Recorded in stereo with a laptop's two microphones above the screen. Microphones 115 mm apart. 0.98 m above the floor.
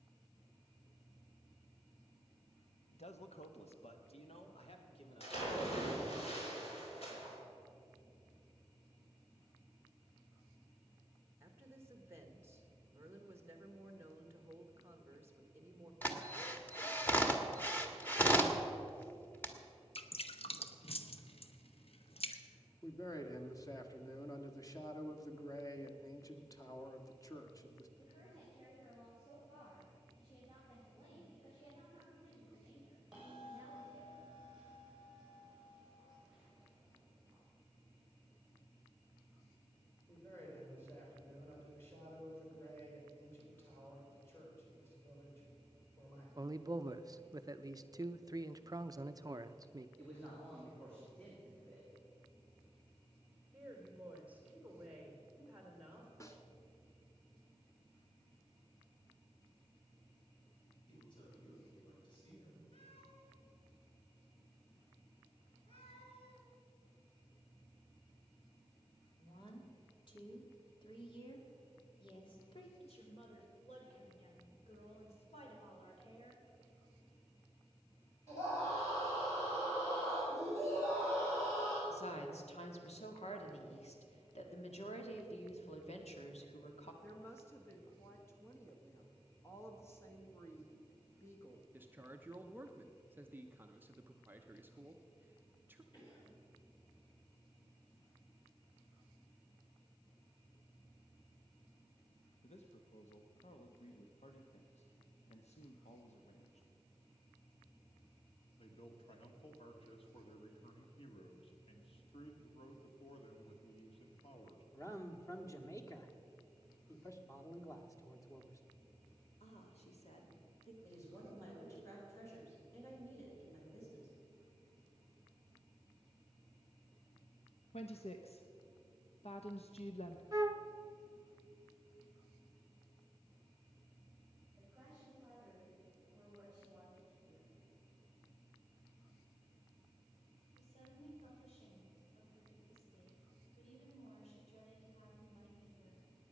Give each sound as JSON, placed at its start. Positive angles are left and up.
{"t": 2.9, "sound": "a man speaking", "side_deg": 75, "distance_m": 0.9}
{"t": 5.2, "sound": "a splash", "side_deg": 65, "distance_m": 4.5}
{"t": 11.4, "sound": "a woman speaking", "side_deg": -20, "distance_m": 1.3}
{"t": 16.0, "sound": "a drill", "side_deg": 15, "distance_m": 1.6}
{"t": 19.9, "sound": "dripping", "side_deg": 60, "distance_m": 0.9}
{"t": 22.8, "sound": "a man speaking", "side_deg": 30, "distance_m": 1.6}
{"t": 28.0, "sound": "a woman speaking", "side_deg": 65, "distance_m": 5.0}
{"t": 33.1, "sound": "a bell", "side_deg": -5, "distance_m": 6.5}
{"t": 40.1, "sound": "a man speaking", "side_deg": 20, "distance_m": 4.0}
{"t": 46.4, "sound": "a man speaking", "side_deg": -35, "distance_m": 0.5}
{"t": 50.0, "sound": "a man speaking", "side_deg": 15, "distance_m": 2.5}
{"t": 53.5, "sound": "a woman speaking", "side_deg": -15, "distance_m": 2.5}
{"t": 56.2, "sound": "a snare drum", "side_deg": 25, "distance_m": 1.5}
{"t": 60.9, "sound": "a man speaking", "side_deg": 45, "distance_m": 6.0}
{"t": 62.7, "sound": "a cat meowing", "side_deg": 55, "distance_m": 2.5}
{"t": 69.2, "sound": "a woman speaking", "side_deg": 45, "distance_m": 2.0}
{"t": 72.8, "sound": "a woman speaking", "side_deg": 65, "distance_m": 4.5}
{"t": 78.3, "sound": "a scream", "side_deg": 25, "distance_m": 7.0}
{"t": 81.9, "sound": "a woman speaking", "side_deg": 75, "distance_m": 1.7}
{"t": 87.0, "sound": "a woman speaking", "side_deg": 25, "distance_m": 1.6}
{"t": 91.7, "sound": "a man speaking", "side_deg": -15, "distance_m": 0.6}
{"t": 95.9, "sound": "a cough", "side_deg": 40, "distance_m": 5.5}
{"t": 102.4, "sound": "a man speaking", "side_deg": 80, "distance_m": 0.9}
{"t": 108.6, "sound": "a man speaking", "side_deg": 60, "distance_m": 2.0}
{"t": 114.7, "sound": "a man speaking", "side_deg": 30, "distance_m": 1.8}
{"t": 119.4, "sound": "a woman speaking", "side_deg": 75, "distance_m": 2.0}
{"t": 120.8, "sound": "a woman speaking", "side_deg": 25, "distance_m": 4.5}
{"t": 127.7, "sound": "a woman speaking", "side_deg": 70, "distance_m": 0.8}
{"t": 130.3, "sound": "a flute", "side_deg": -30, "distance_m": 0.6}
{"t": 134.6, "sound": "a woman speaking", "side_deg": -10, "distance_m": 6.0}
{"t": 140.6, "sound": "a woman speaking", "side_deg": 85, "distance_m": 4.0}